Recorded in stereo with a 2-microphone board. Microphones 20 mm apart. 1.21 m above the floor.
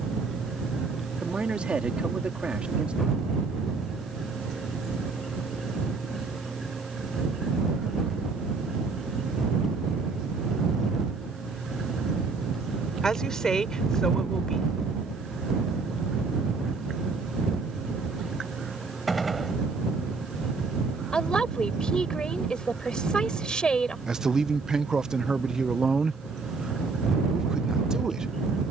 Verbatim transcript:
The miner's head had come with a crash against it. As you say, so it will be. A lovely pea green is the precise shade. As to leaving Pencroft and Herbert here alone, we could not do it.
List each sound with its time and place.
1.2 s a man speaking: 75° right (ahead or behind)
13.0 s a woman speaking: 30° left (ahead or behind)
19.1 s a gunshot: 5° left (ahead or behind)
21.1 s a woman speaking: 55° left (ahead or behind)
24.1 s a man speaking: 40° right (ahead or behind)